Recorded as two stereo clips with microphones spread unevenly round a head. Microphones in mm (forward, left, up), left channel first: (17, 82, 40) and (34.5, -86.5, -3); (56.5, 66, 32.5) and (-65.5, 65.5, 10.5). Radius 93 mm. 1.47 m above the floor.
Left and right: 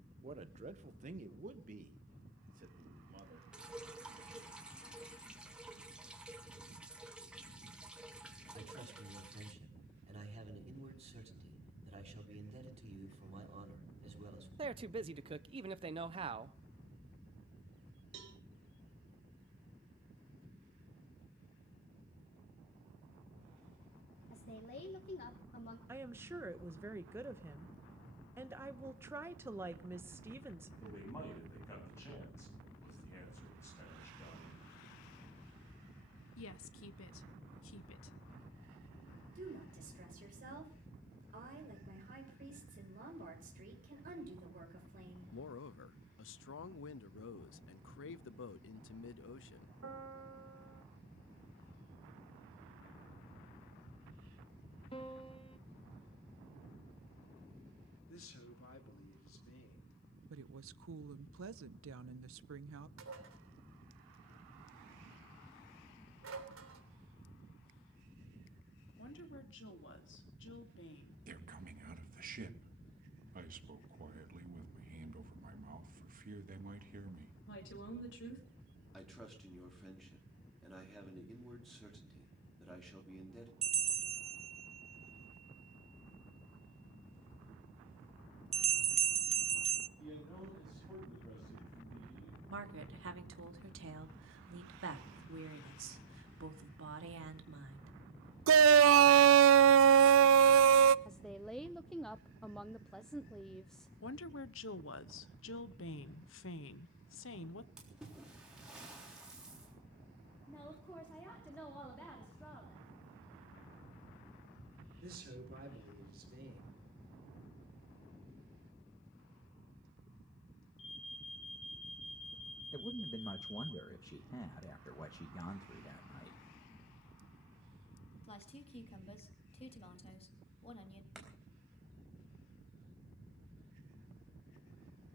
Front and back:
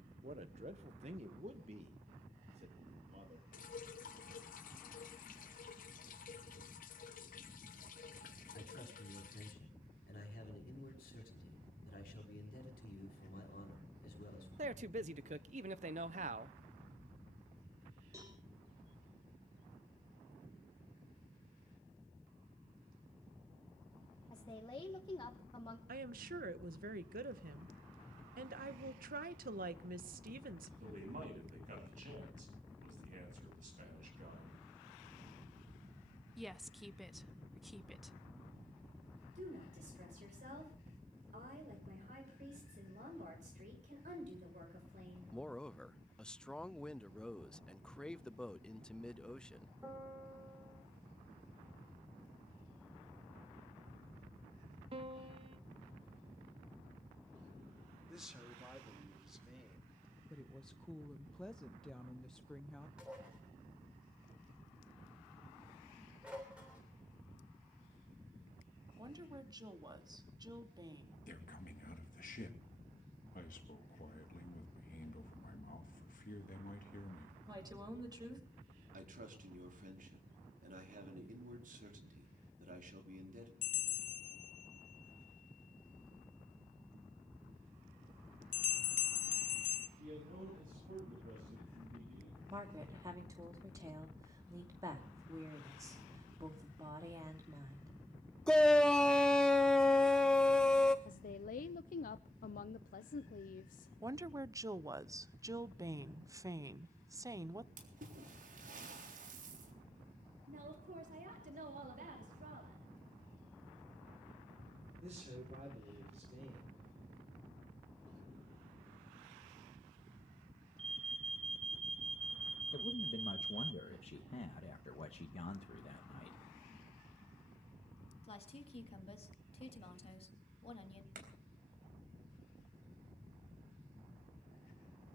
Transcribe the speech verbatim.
What a dreadful thing it would be, said the mother. I trust in your friendship, and I have an inward certainty that I shall be indebted to you for my honor, as well as... They're too busy to cook, even if they know how. As they lay looking up among... I am sure it was very good of him, and I will try to like Miss Stevenson. Well, they might if they got the chance, was the answer of the Spanish guy. Yes, keep it. Keep it. Do not distress yourself. I, like my high priests in Lombard Street, can undo the work of flame. Moreover, a strong wind arose and craved the boat into mid-ocean. This hope, I believe, is vain. But it was cool and pleasant down in the spring house. Wonder where Jill was. Jill Bain. They're coming out of the ship. I spoke quietly with my hand over my mouth for fear they might hear me. Why, to own the truth? I trust in your friendship, and I have an inward certainty that I shall be indebted. Margaret, having told her tale, leaned back with weariness, both of body and mind. As they lay looking up among the pleasant leaves. Wonder where Jill was. Jill Bain, Fane, Sane, what? Now, of course, I ought to know all about Estrada. This hope, I believe, is vain. It wouldn't have been much wonder if she had, after what she'd gone through that night. Slice two cucumbers, two tomatoes, one onion.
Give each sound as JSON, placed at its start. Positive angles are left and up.
{"t": 0.2, "sound": "a man speaking", "azimuth_deg": -140, "distance_m": 0.9}
{"t": 3.5, "sound": "dripping", "azimuth_deg": 0, "distance_m": 1.4}
{"t": 8.5, "sound": "a man speaking", "azimuth_deg": -30, "distance_m": 5.0}
{"t": 14.6, "sound": "a man speaking", "azimuth_deg": -145, "distance_m": 0.7}
{"t": 18.1, "sound": "a cowbell", "azimuth_deg": -105, "distance_m": 4.0}
{"t": 24.3, "sound": "a woman speaking", "azimuth_deg": 60, "distance_m": 2.0}
{"t": 25.9, "sound": "a woman speaking", "azimuth_deg": -165, "distance_m": 1.0}
{"t": 30.8, "sound": "a man speaking", "azimuth_deg": 170, "distance_m": 9.5}
{"t": 36.4, "sound": "a woman speaking", "azimuth_deg": 95, "distance_m": 0.9}
{"t": 39.4, "sound": "a woman speaking", "azimuth_deg": -135, "distance_m": 6.5}
{"t": 45.3, "sound": "a man speaking", "azimuth_deg": 90, "distance_m": 0.5}
{"t": 49.8, "sound": "a piano", "azimuth_deg": -95, "distance_m": 3.5}
{"t": 54.9, "sound": "a piano", "azimuth_deg": 140, "distance_m": 1.1}
{"t": 58.1, "sound": "a man speaking", "azimuth_deg": 95, "distance_m": 3.5}
{"t": 60.3, "sound": "a woman speaking", "azimuth_deg": -80, "distance_m": 0.7}
{"t": 63.0, "sound": "dishes clattering", "azimuth_deg": -90, "distance_m": 3.5}
{"t": 69.0, "sound": "a woman speaking", "azimuth_deg": 125, "distance_m": 3.0}
{"t": 71.3, "sound": "a man speaking", "azimuth_deg": -45, "distance_m": 2.5}
{"t": 77.5, "sound": "a woman speaking", "azimuth_deg": 125, "distance_m": 7.0}
{"t": 78.9, "sound": "a man speaking", "azimuth_deg": -175, "distance_m": 4.0}
{"t": 83.6, "sound": "a bell", "azimuth_deg": -40, "distance_m": 0.8}
{"t": 90.0, "sound": "a man speaking", "azimuth_deg": -175, "distance_m": 8.5}
{"t": 92.5, "sound": "a woman speaking", "azimuth_deg": -105, "distance_m": 2.5}
{"t": 98.5, "sound": "a shout", "azimuth_deg": -85, "distance_m": 0.5}
{"t": 101.0, "sound": "a woman speaking", "azimuth_deg": 10, "distance_m": 0.5}
{"t": 104.0, "sound": "a woman speaking", "azimuth_deg": 120, "distance_m": 0.8}
{"t": 107.8, "sound": "a splash", "azimuth_deg": -170, "distance_m": 3.5}
{"t": 110.5, "sound": "a woman speaking", "azimuth_deg": 175, "distance_m": 3.0}
{"t": 115.0, "sound": "a man speaking", "azimuth_deg": -125, "distance_m": 5.0}
{"t": 120.8, "sound": "an alarm", "azimuth_deg": 80, "distance_m": 3.0}
{"t": 122.7, "sound": "a man speaking", "azimuth_deg": 30, "distance_m": 1.2}
{"t": 128.2, "sound": "a woman speaking", "azimuth_deg": 40, "distance_m": 3.0}
{"t": 131.2, "sound": "chopping", "azimuth_deg": -175, "distance_m": 4.0}